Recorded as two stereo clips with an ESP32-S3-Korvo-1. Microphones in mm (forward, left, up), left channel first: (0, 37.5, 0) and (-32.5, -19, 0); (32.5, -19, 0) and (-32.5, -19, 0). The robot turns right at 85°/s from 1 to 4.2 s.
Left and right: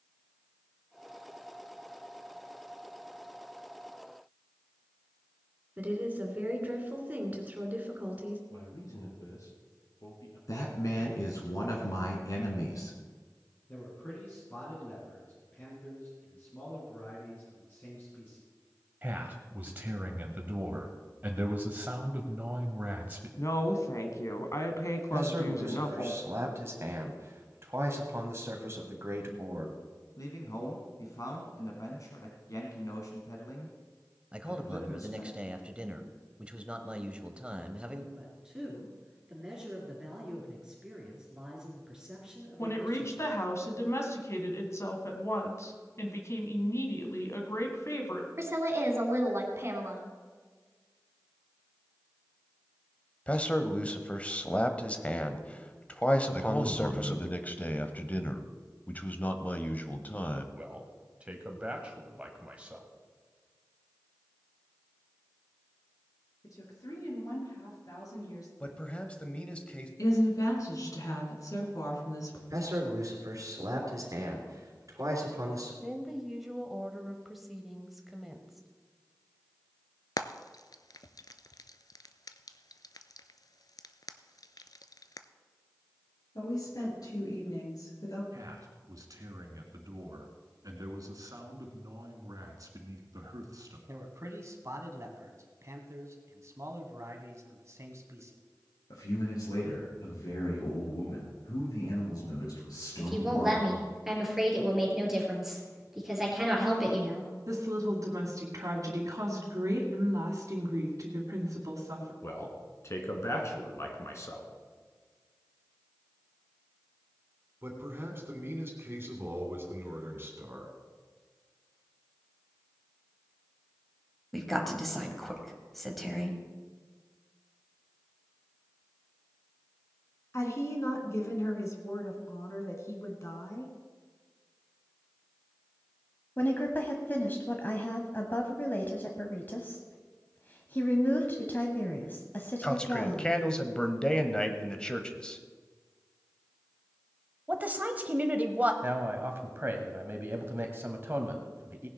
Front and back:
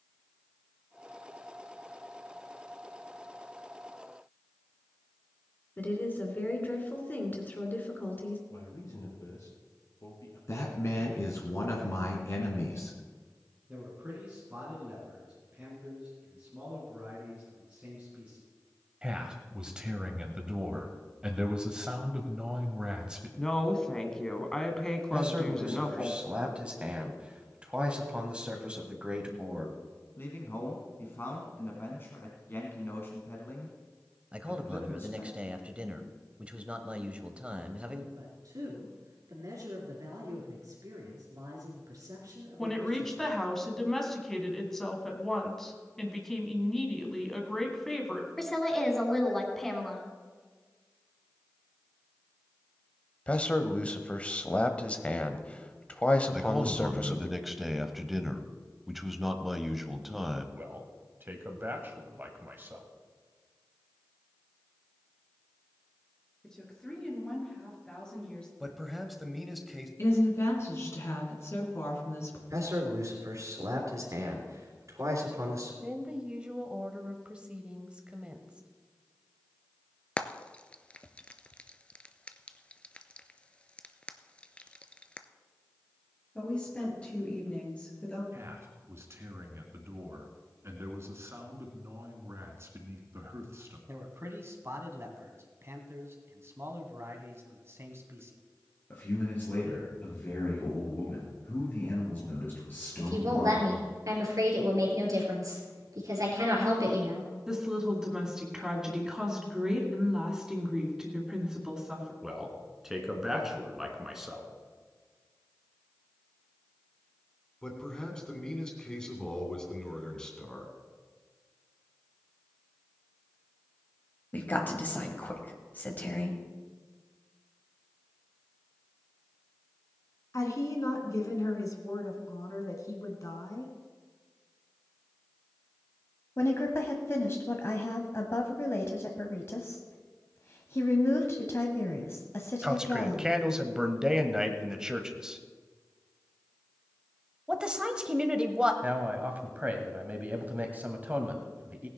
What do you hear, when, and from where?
5.8 s a woman speaking: 60° right, 2.5 m
8.5 s a man speaking: 35° left, 5 m
10.5 s a man speaking: 40° left, 2 m
13.7 s a man speaking: 115° left, 3.5 m
19.0 s a man speaking: 120° right, 1.2 m
23.4 s a woman speaking: 80° left, 1.7 m
25.1 s a man speaking: 115° right, 1.6 m
30.2 s a man speaking: 50° left, 2 m
34.3 s a man speaking: 155° right, 1.1 m
38.1 s a man speaking: 160° left, 4 m
42.6 s a woman speaking: 85° left, 2.0 m
48.4 s a woman speaking: 85° right, 2.5 m
53.3 s a man speaking: 35° left, 1.0 m
56.3 s a man speaking: 95° left, 1.0 m
60.5 s a man speaking: straight behind, 1.6 m
66.4 s a woman speaking: 80° left, 5 m
68.6 s a man speaking: 90° left, 1.2 m
70.0 s a woman speaking: 40° left, 3 m
72.5 s a man speaking: 150° right, 3 m
75.8 s a woman speaking: 155° left, 1.1 m
80.2 s frying: 70° left, 0.6 m
86.3 s a woman speaking: 70° left, 5.5 m
88.3 s a man speaking: 135° right, 2.5 m
93.9 s a man speaking: 145° right, 1.8 m
98.9 s a man speaking: 60° left, 5 m
103.0 s a woman speaking: 155° left, 4 m
107.5 s a woman speaking: 100° right, 2.5 m
112.2 s a man speaking: 95° left, 2.5 m
117.6 s a man speaking: 75° right, 2.5 m
124.3 s a woman speaking: 25° right, 1.7 m
130.3 s a woman speaking: 25° left, 2.5 m
136.4 s a woman speaking: 15° left, 1.2 m
142.6 s a man speaking: 115° left, 1.0 m
147.5 s a woman speaking: 125° right, 1.0 m
148.8 s a man speaking: 140° right, 1.6 m